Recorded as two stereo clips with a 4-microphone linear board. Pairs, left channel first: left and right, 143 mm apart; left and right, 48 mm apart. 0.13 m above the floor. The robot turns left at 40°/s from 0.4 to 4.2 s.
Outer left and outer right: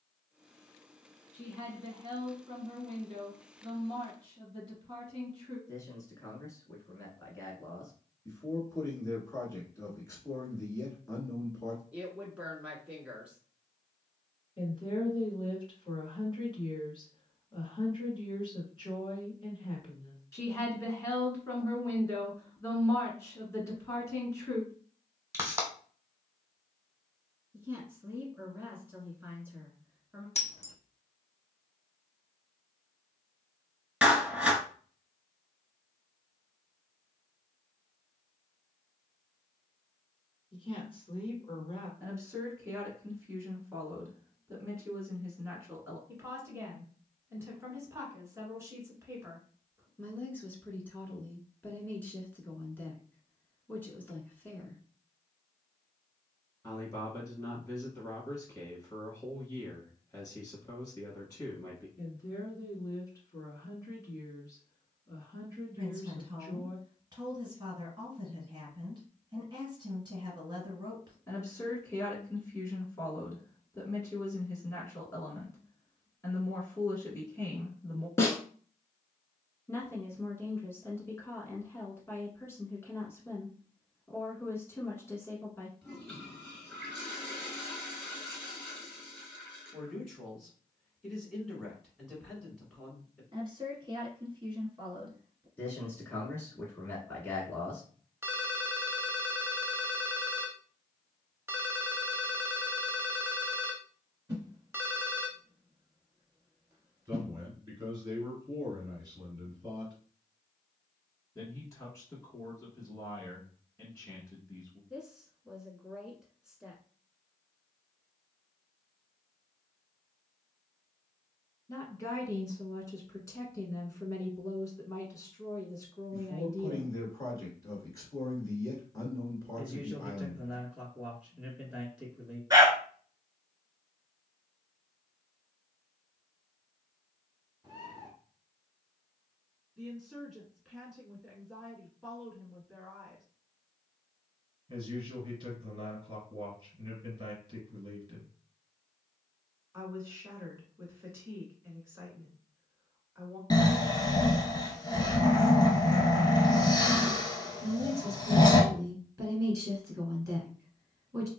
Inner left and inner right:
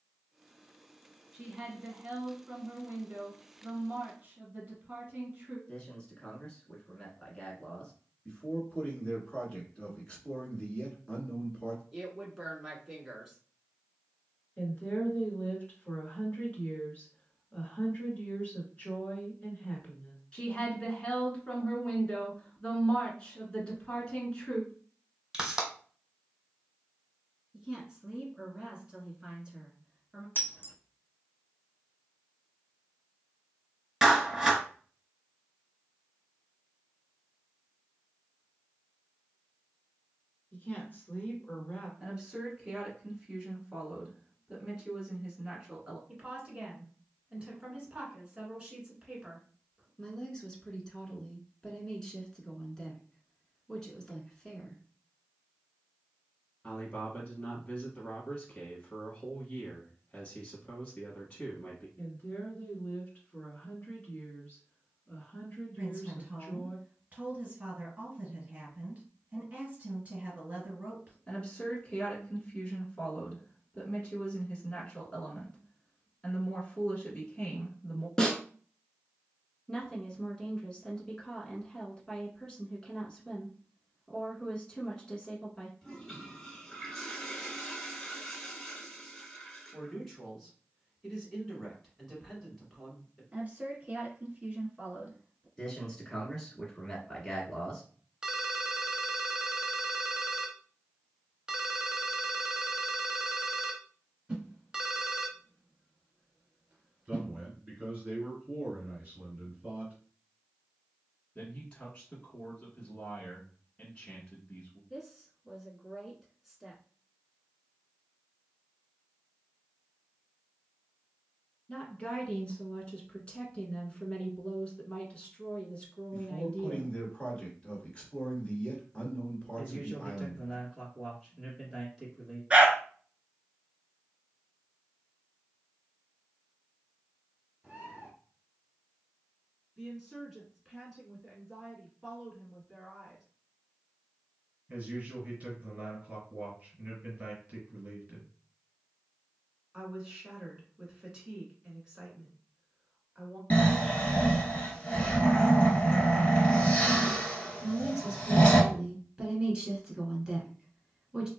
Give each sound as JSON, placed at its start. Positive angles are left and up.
{"t": 1.3, "sound": "a woman speaking", "azimuth_deg": -10, "distance_m": 1.6}
{"t": 5.7, "sound": "a man speaking", "side_deg": 25, "distance_m": 1.2}
{"t": 8.2, "sound": "a man speaking", "side_deg": 20, "distance_m": 1.4}
{"t": 11.9, "sound": "a woman speaking", "side_deg": -10, "distance_m": 1.1}
{"t": 14.6, "sound": "a woman speaking", "side_deg": 35, "distance_m": 1.3}
{"t": 20.3, "sound": "a woman speaking", "side_deg": 20, "distance_m": 1.2}
{"t": 25.3, "sound": "a pop", "side_deg": -20, "distance_m": 1.1}
{"t": 27.5, "sound": "a woman speaking", "side_deg": -15, "distance_m": 1.3}
{"t": 30.4, "sound": "breaking glass", "side_deg": 50, "distance_m": 0.7}
{"t": 34.0, "sound": "a clap", "side_deg": -10, "distance_m": 1.2}
{"t": 40.5, "sound": "a woman speaking", "side_deg": 40, "distance_m": 1.3}
{"t": 42.0, "sound": "a woman speaking", "side_deg": -20, "distance_m": 1.3}
{"t": 46.1, "sound": "a woman speaking", "side_deg": -20, "distance_m": 1.4}
{"t": 50.0, "sound": "a woman speaking", "side_deg": 15, "distance_m": 1.2}
{"t": 56.6, "sound": "a man speaking", "side_deg": 20, "distance_m": 1.2}
{"t": 62.0, "sound": "a woman speaking", "side_deg": 25, "distance_m": 1.6}
{"t": 65.8, "sound": "a woman speaking", "side_deg": -30, "distance_m": 1.8}
{"t": 71.3, "sound": "a woman speaking", "side_deg": 20, "distance_m": 1.1}
{"t": 78.2, "sound": "a snare drum", "side_deg": 20, "distance_m": 0.8}
{"t": 79.7, "sound": "a woman speaking", "side_deg": 15, "distance_m": 1.1}
{"t": 85.8, "sound": "a toilet flushing", "side_deg": 15, "distance_m": 1.6}
{"t": 89.7, "sound": "a man speaking", "side_deg": 0, "distance_m": 1.4}
{"t": 93.3, "sound": "a woman speaking", "side_deg": -35, "distance_m": 1.2}
{"t": 95.6, "sound": "a man speaking", "side_deg": 15, "distance_m": 1.5}
{"t": 98.2, "sound": "a ringtone", "side_deg": -15, "distance_m": 0.5}
{"t": 104.3, "sound": "a whoosh", "side_deg": -25, "distance_m": 1.6}
{"t": 107.1, "sound": "a man speaking", "side_deg": -30, "distance_m": 1.9}
{"t": 111.3, "sound": "a man speaking", "side_deg": 20, "distance_m": 1.1}
{"t": 114.9, "sound": "a woman speaking", "side_deg": -5, "distance_m": 1.7}
{"t": 121.7, "sound": "a woman speaking", "side_deg": 25, "distance_m": 1.1}
{"t": 126.1, "sound": "a man speaking", "side_deg": 25, "distance_m": 1.4}
{"t": 129.6, "sound": "a man speaking", "side_deg": -5, "distance_m": 1.4}
{"t": 132.5, "sound": "a dog barking", "side_deg": -25, "distance_m": 0.7}
{"t": 137.6, "sound": "a bird", "side_deg": -25, "distance_m": 1.3}
{"t": 139.8, "sound": "a woman speaking", "side_deg": 0, "distance_m": 1.7}
{"t": 144.7, "sound": "a man speaking", "side_deg": -30, "distance_m": 1.9}
{"t": 149.7, "sound": "a woman speaking", "side_deg": -20, "distance_m": 1.4}
{"t": 153.5, "sound": "snoring", "side_deg": 30, "distance_m": 0.9}
{"t": 157.6, "sound": "a woman speaking", "side_deg": -20, "distance_m": 1.5}